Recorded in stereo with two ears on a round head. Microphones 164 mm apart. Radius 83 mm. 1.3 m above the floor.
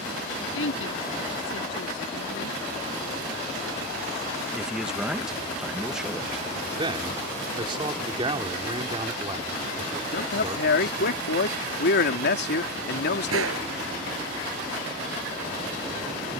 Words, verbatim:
Thank you, said Joseph. If he is right, time will show it. Then they saw that the gallery ran down at length. Look up, Harry. Quick, boy. We're in a mess here, and no mistake.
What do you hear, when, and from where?
0.6 s a woman speaking: 75° left (ahead or behind)
4.5 s a man speaking: 5° right (ahead or behind)
6.8 s a man speaking: 25° right (ahead or behind)
10.1 s a man speaking: 60° left (ahead or behind)
13.3 s a gunshot: 80° right